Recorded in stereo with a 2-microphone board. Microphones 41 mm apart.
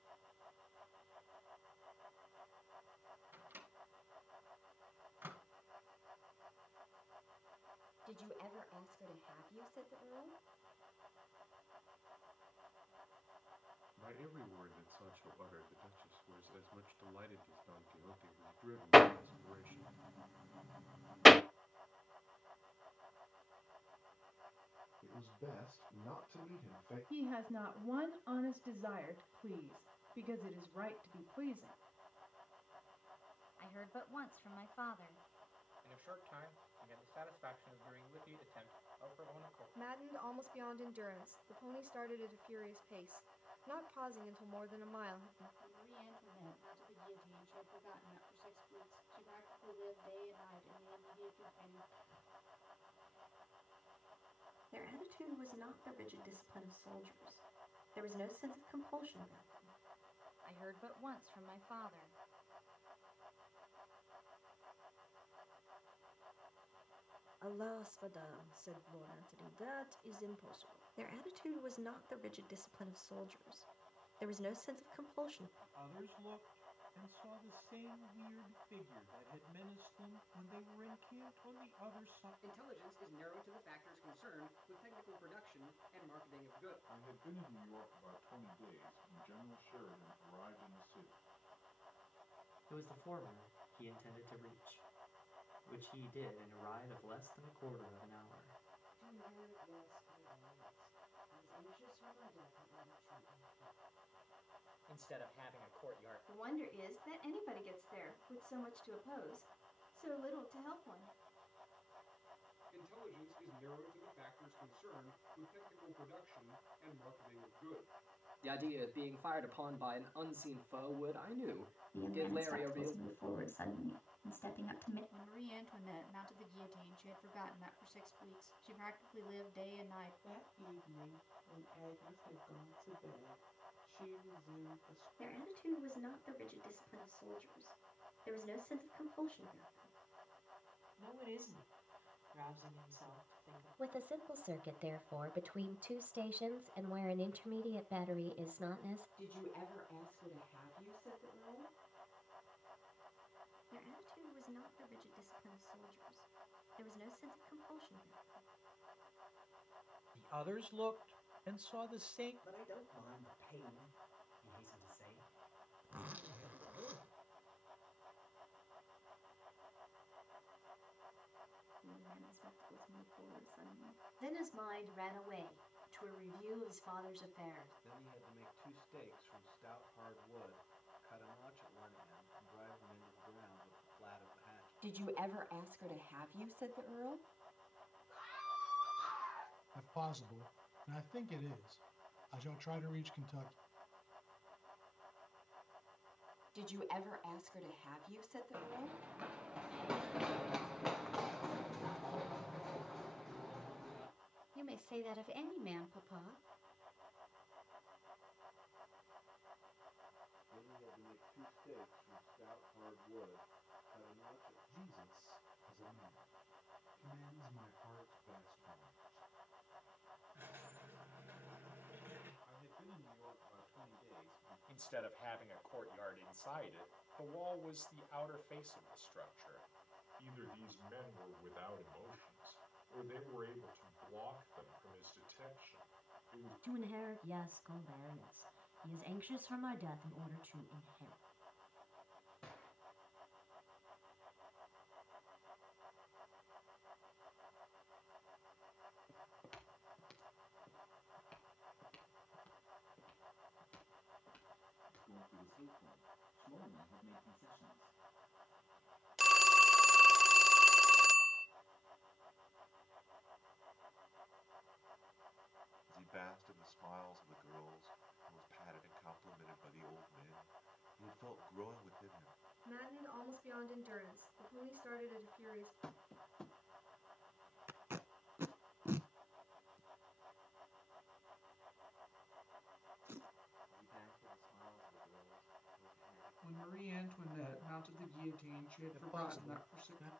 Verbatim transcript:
Did you ever ask her to have you, said the Earl? My every word that Sancho uttered the duchess was as much delighted as Don Quixote was driven to desperation. It was best not to meet him fa- He has not one honest desire to please, because it is right to be pleasing. I heard but once from my father. In a short time, he had the satisfaction of doing with the attempt of her own accord. Maddened almost beyond endurance, the pony started at a furious pace, not pausing until more than a mile had been. When Marie Antoinette went to the guillotine, she had forgotten that for six weeks she practically lived day and night in the immediate vicinity. Their attitude was not the rigid discipline of soldiers. There was no sense of compulsion about them. I heard but once from my father. Alas, madame, said Lord Antony, that is impossible. Their attitude was not the rigid discipline of soldiers. There was no sense of compulsion. Others looked and saw the same weird figure that had menaced them when they were encamped on the other side. Intelligence is narrowed to the factors concerned with technical production and marketing of goods. I had been in New York about twenty days when General Sheridan arrived in the city. It was the former he intended to reach, which he did in a ride of less than a quarter of an hour. To inherit, yes, my boy, yes. I was anxious when my death would let it treat me. Instead of having a courtyard. The wonder is that anybody gets there with so much to oppose, so little to help one. Intelligence is narrowed to the factors concerned with technical production and marketing of goods. The idea of being fired upon by an unseen foe would, I knew, give Larry a real... moved forward suddenly, and stepping up to Mick. When Marie Antoinette mounted the guillotine, she had forgotten that for six weeks she practically lived day and night. That evening, when Agnes had gone to bed, she resumed the... Their attitude was not the rigid discipline of soldiers. There was no sense of compulsion about them. No, it isn't. Rousing himself to think of... With a simple circuit, therefore, between two stations and where an intermediate battery is not necessary. Did you ever ask her to have you, said the Earl? Their attitude was not the rigid discipline of soldiers. There was no sense of compulsion about them. The others looked and saw the same... But I don't mind the pain, he hastened to say. The young man in spectacles moved forward suddenly. Then his mind ran away to a review of his father's affairs. Then he had to make two stakes from stout hard wood, cut a notch at one end, and drive them into the ground with the flat of the hatchet. Did you ever ask her to have you, said the Earl? If possible, and I think it is, I shall try to reach Kentucky. Did you ever ask her to have you, said the Earl? You may say that of any man, Papa. Then he had to make two stakes from stout hard wood, cut a notch at... Jesus, as a man, commands my heart's best homage. I had been in New York about twenty days. Instead of having a courtyard inside it, the wall was the outer face of the structure. Either these men were without emotions, or they were able to block them from his detection. It was... To inherit, yes, Colbert, yes. He is anxious for my death in order to inherit. Going through the silk hall, Smolny had made concessions. As he basked in the smiles of the girls and was patted and complimented by the old men, he had felt growing within him. Maddened almost beyond endurance, the pony started at a furious... When Marie Antoinette mounted the guillotine, she had forgotten that for six... That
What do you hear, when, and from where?
3.3 s a microwave: 60° right (ahead or behind), 1.9 m
8.1 s a woman speaking: 15° right (ahead or behind), 1.7 m
14.0 s a man speaking: 50° right (ahead or behind), 2.5 m
18.9 s hammering: centre (ahead or behind), 0.7 m
25.0 s a man speaking: 35° left (ahead or behind), 6.5 m
27.1 s a woman speaking: 40° right (ahead or behind), 1.3 m
33.6 s a woman speaking: 50° left (ahead or behind), 1.3 m
35.8 s a man speaking: 45° right (ahead or behind), 1.8 m
39.8 s a woman speaking: 35° right (ahead or behind), 1.0 m
45.6 s a woman speaking: 25° left (ahead or behind), 9.5 m
51.9 s whispering: 40° left (ahead or behind), 3.5 m
54.7 s a woman speaking: 50° right (ahead or behind), 2 m
60.5 s a woman speaking: 40° right (ahead or behind), 1.3 m
67.4 s a woman speaking: 25° right (ahead or behind), 1.3 m
71.0 s a woman speaking: 15° right (ahead or behind), 1.2 m
75.6 s a man speaking: 60° right (ahead or behind), 2 m
82.4 s a man speaking: 10° left (ahead or behind), 4 m
86.8 s a man speaking: 50° left (ahead or behind), 8 m
92.7 s a man speaking: 60° left (ahead or behind), 3.5 m
99.0 s a woman speaking: 10° left (ahead or behind), 7 m
104.9 s a man speaking: 10° left (ahead or behind), 1.4 m
106.3 s a woman speaking: 25° left (ahead or behind), 3.5 m
112.7 s a man speaking: 10° right (ahead or behind), 8 m
118.4 s a man speaking: 60° right (ahead or behind), 2.5 m
121.9 s a woman speaking: 70° left (ahead or behind), 5 m
125.1 s a woman speaking: 15° left (ahead or behind), 2.5 m
130.2 s a woman speaking: 15° left (ahead or behind), 8 m
135.2 s a woman speaking: 35° left (ahead or behind), 6 m
141.0 s a woman speaking: 65° right (ahead or behind), 3 m
143.8 s a woman speaking: 45° right (ahead or behind), 1.3 m
149.2 s a woman speaking: 45° left (ahead or behind), 4.5 m
153.7 s a woman speaking: 10° right (ahead or behind), 1.6 m
160.2 s a man speaking: 30° right (ahead or behind), 1.2 m
162.4 s a man speaking: 75° left (ahead or behind), 5 m
165.8 s a zipper: 50° right (ahead or behind), 1.3 m
171.8 s a woman speaking: 60° right (ahead or behind), 3 m
174.2 s a woman speaking: 5° right (ahead or behind), 3 m
177.8 s a man speaking: 35° left (ahead or behind), 2.5 m
184.8 s a woman speaking: 55° right (ahead or behind), 2 m
188.1 s a scream: 10° left (ahead or behind), 7 m
189.8 s a man speaking: centre (ahead or behind), 1.4 m
196.6 s a woman speaking: 15° right (ahead or behind), 3 m
198.5 s running footsteps: 50° right (ahead or behind), 1.4 m; by 204.1 s 10° left (ahead or behind), 5 m
204.6 s a woman speaking: 25° right (ahead or behind), 1.5 m
210.5 s a man speaking: 50° left (ahead or behind), 7 m
214.7 s a man speaking: 10° left (ahead or behind), 7.5 m
220.3 s a squeak: 60° right (ahead or behind), 2.5 m
222.4 s a man speaking: 5° right (ahead or behind), 7.5 m
224.7 s a man speaking: 30° left (ahead or behind), 2 m
230.2 s a man speaking: 55° right (ahead or behind), 4 m
236.6 s a woman speaking: 50° right (ahead or behind), 2.0 m
242.4 s a gunshot: 25° left (ahead or behind), 6 m
249.1 s footsteps: 15° left (ahead or behind), 2.5 m; by 255.7 s 40° left (ahead or behind), 7 m
255.1 s a man speaking: 70° left (ahead or behind), 3 m
259.2 s a phone ringing: 5° right (ahead or behind), 0.6 m
265.9 s a man speaking: 15° left (ahead or behind), 1.6 m
272.6 s a woman speaking: 45° right (ahead or behind), 4.5 m
275.8 s tapping: 15° left (ahead or behind), 0.6 m
277.7 s tape being pulled: 80° right, 0.6 m
283.7 s a man speaking: 45° left (ahead or behind), 8 m
286.4 s a woman speaking: 35° left (ahead or behind), 4.5 m
288.9 s a man speaking: 30° right (ahead or behind), 1.2 m